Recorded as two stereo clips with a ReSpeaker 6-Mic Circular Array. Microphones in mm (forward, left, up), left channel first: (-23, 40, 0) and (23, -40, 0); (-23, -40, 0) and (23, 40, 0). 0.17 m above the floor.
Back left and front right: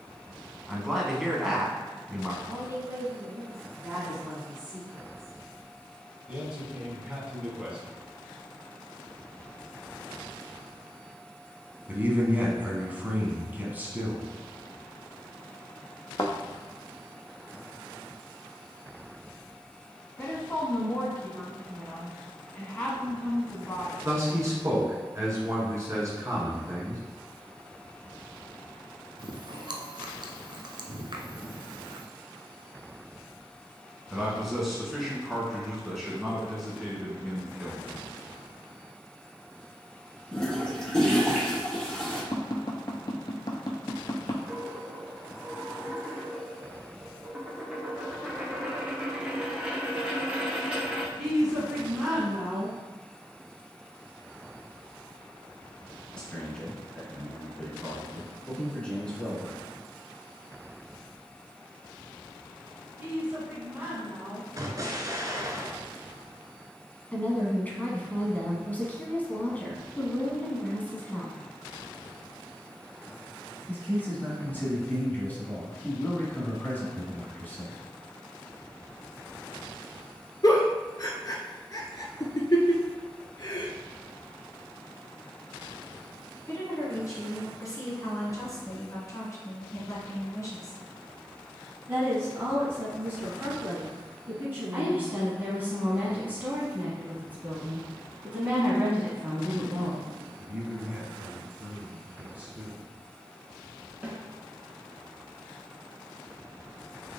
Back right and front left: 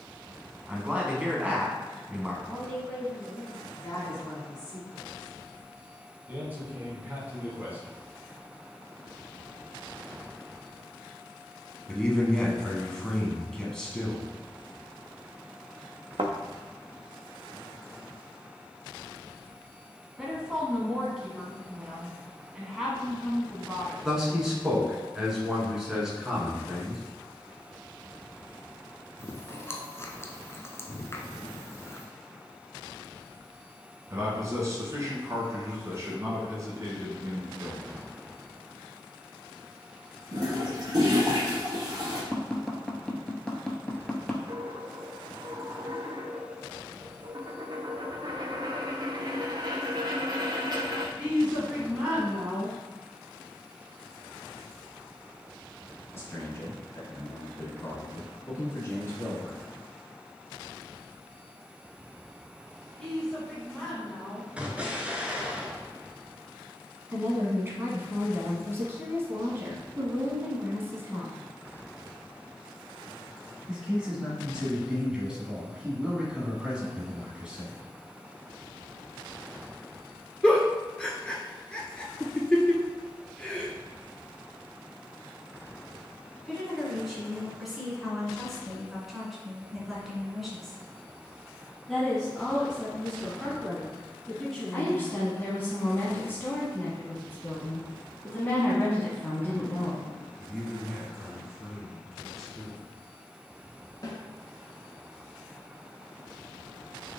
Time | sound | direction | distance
0.7 | a man speaking | 20° left | 1.0 m
2.4 | a woman speaking | 45° right | 1.5 m
3.8 | a woman speaking | 150° right | 1.9 m
6.3 | a man speaking | 5° left | 1.6 m
11.9 | a man speaking | 55° right | 1.0 m
16.2 | a thud | 70° left | 0.9 m
20.2 | a woman speaking | 140° left | 1.1 m
24.1 | a man speaking | 20° right | 1.5 m
29.2 | chewing | 65° right | 0.7 m
34.1 | a man speaking | 25° left | 1.7 m
40.3 | a toilet flushing | 40° left | 1.9 m
42.3 | tapping | 160° left | 0.7 m
44.5 | a dropped coin | 20° left | 1.1 m
51.2 | a woman speaking | 10° left | 1.4 m
56.1 | a man speaking | 165° right | 1.6 m
63.0 | a woman speaking | 45° right | 1.5 m
64.6 | an explosion | 15° right | 0.7 m
67.1 | a woman speaking | 70° left | 1.1 m
73.7 | a man speaking | 120° left | 1.2 m
80.4 | a giggle | 160° left | 0.9 m
86.5 | a woman speaking | 145° left | 1.6 m
91.9 | a woman speaking | 25° right | 1.5 m
94.7 | a woman speaking | 95° right | 1.0 m
100.4 | a man speaking | 30° right | 1.3 m
104.0 | a snare drum | 125° right | 1.4 m